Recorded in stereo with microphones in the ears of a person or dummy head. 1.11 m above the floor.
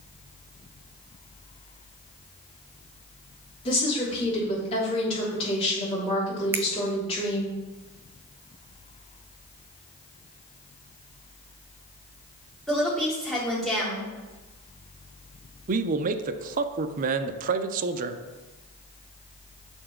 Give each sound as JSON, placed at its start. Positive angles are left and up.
{"t": 3.6, "sound": "a woman speaking", "side_deg": 30, "distance_m": 3.5}
{"t": 6.5, "sound": "a finger snap", "side_deg": -15, "distance_m": 0.6}
{"t": 12.7, "sound": "a woman speaking", "side_deg": 0, "distance_m": 3.0}
{"t": 15.7, "sound": "a man speaking", "side_deg": -45, "distance_m": 0.6}